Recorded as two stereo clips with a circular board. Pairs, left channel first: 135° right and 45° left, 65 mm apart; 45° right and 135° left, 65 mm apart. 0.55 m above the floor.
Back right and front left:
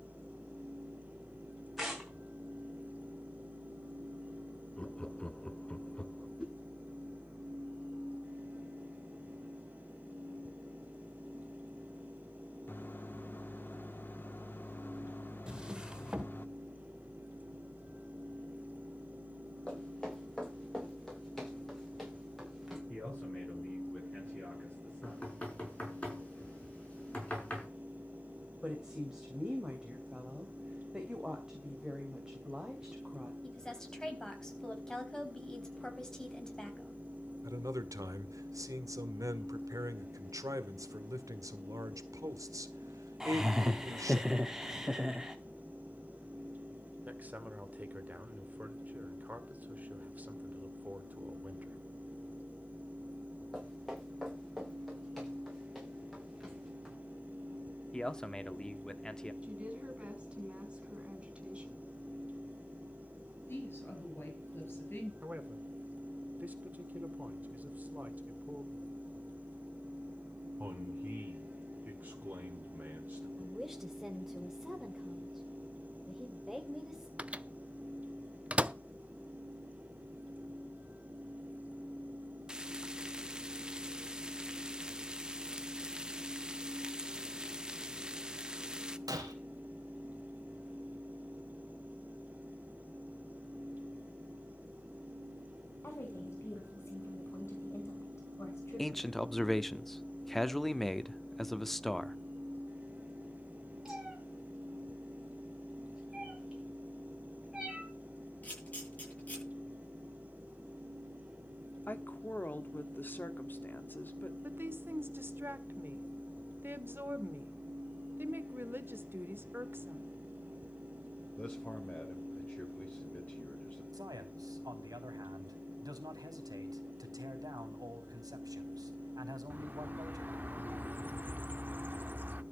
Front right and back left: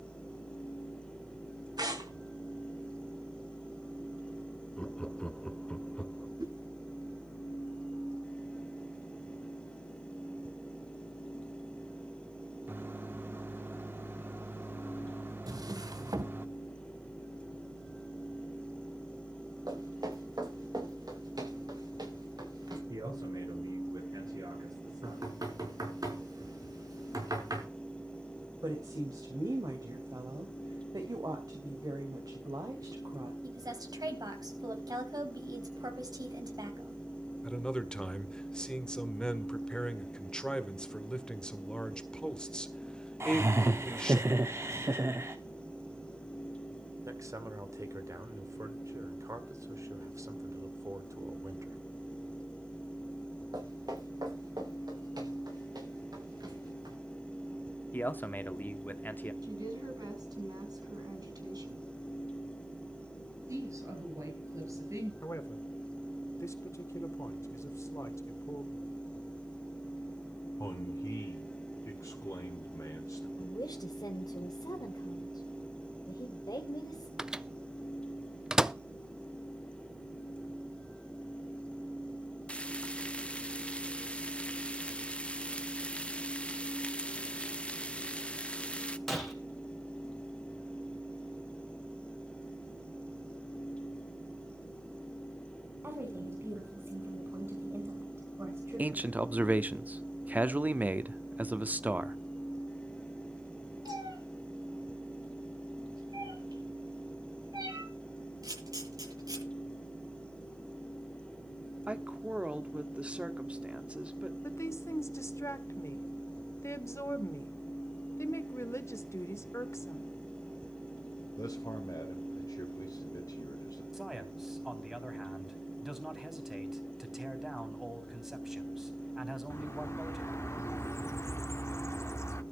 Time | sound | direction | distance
1.8 | tearing paper | 135° left | 6.5 m
4.8 | laughter | 95° right | 0.7 m
6.4 | a whoosh | 140° left | 8 m
12.7 | a microwave | straight behind | 0.8 m
15.5 | a drawer | 120° left | 1.2 m
19.7 | footsteps | 150° left | 5 m
22.9 | a man speaking | 150° left | 7.5 m
25.0 | knocking | 155° left | 5 m
28.6 | a woman speaking | 125° left | 2.5 m
33.4 | a woman speaking | 145° left | 4 m
37.4 | a man speaking | 30° left | 1.5 m
43.2 | laughter | 125° left | 0.8 m
47.0 | a man speaking | 105° left | 1.8 m
53.5 | footsteps | 135° left | 4.5 m
57.9 | a man speaking | 70° right | 1.2 m
59.4 | a woman speaking | 120° left | 6.5 m
63.5 | a woman speaking | 170° left | 4.5 m
65.2 | a man speaking | 15° right | 2.0 m
70.6 | a man speaking | 10° right | 1.7 m
73.4 | a woman speaking | 45° right | 1.6 m
77.2 | a microwave | 75° left | 0.5 m
82.5 | frying | 15° right | 0.7 m
89.1 | breaking glass | 40° left | 2.5 m
95.8 | a woman speaking | straight behind | 3.5 m
98.8 | a man speaking | 150° left | 0.7 m
103.8 | a cat meowing | 130° left | 4.5 m
108.4 | a camera shutter | 160° left | 9.5 m
111.9 | a woman speaking | 165° right | 1.2 m
114.4 | a woman speaking | 5° right | 1.3 m
121.4 | a man speaking | 70° right | 1.7 m
123.9 | a man speaking | 50° left | 3 m
129.5 | a bird | 10° right | 0.8 m